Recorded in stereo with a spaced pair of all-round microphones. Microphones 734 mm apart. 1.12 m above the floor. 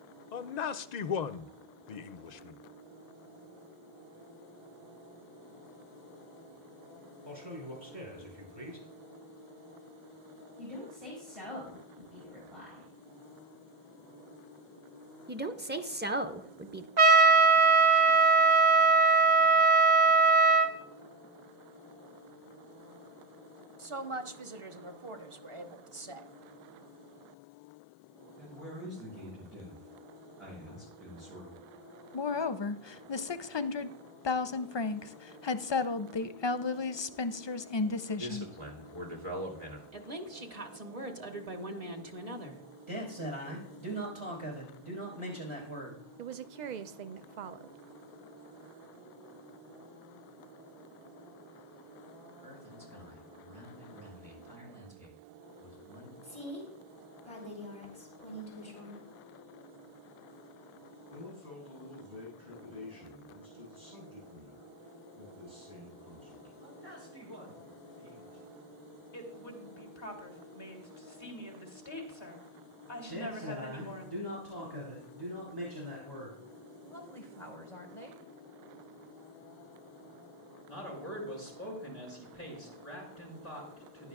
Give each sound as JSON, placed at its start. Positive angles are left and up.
{"t": 0.3, "sound": "a man speaking", "side_deg": 70, "distance_m": 0.7}
{"t": 7.2, "sound": "a man speaking", "side_deg": -60, "distance_m": 4.0}
{"t": 10.6, "sound": "a woman speaking", "side_deg": -80, "distance_m": 5.5}
{"t": 15.3, "sound": "a woman speaking", "side_deg": -15, "distance_m": 0.5}
{"t": 17.0, "sound": "a trumpet", "side_deg": -70, "distance_m": 1.2}
{"t": 23.8, "sound": "a woman speaking", "side_deg": -45, "distance_m": 0.9}
{"t": 28.4, "sound": "a man speaking", "side_deg": 0, "distance_m": 8.0}
{"t": 32.1, "sound": "a woman speaking", "side_deg": 40, "distance_m": 0.6}
{"t": 38.2, "sound": "a man speaking", "side_deg": -45, "distance_m": 2.5}
{"t": 39.9, "sound": "a woman speaking", "side_deg": -55, "distance_m": 1.4}
{"t": 42.9, "sound": "a man speaking", "side_deg": -40, "distance_m": 4.5}
{"t": 46.2, "sound": "a woman speaking", "side_deg": -75, "distance_m": 0.6}
{"t": 52.4, "sound": "a man speaking", "side_deg": -55, "distance_m": 4.5}
{"t": 56.2, "sound": "a woman speaking", "side_deg": 50, "distance_m": 4.5}
{"t": 61.1, "sound": "a man speaking", "side_deg": -80, "distance_m": 7.5}
{"t": 66.6, "sound": "a man speaking", "side_deg": -30, "distance_m": 7.0}
{"t": 69.1, "sound": "a woman speaking", "side_deg": 35, "distance_m": 3.0}
{"t": 73.1, "sound": "a man speaking", "side_deg": -60, "distance_m": 3.5}
{"t": 76.8, "sound": "a woman speaking", "side_deg": 50, "distance_m": 4.0}
{"t": 80.7, "sound": "a man speaking", "side_deg": 20, "distance_m": 6.0}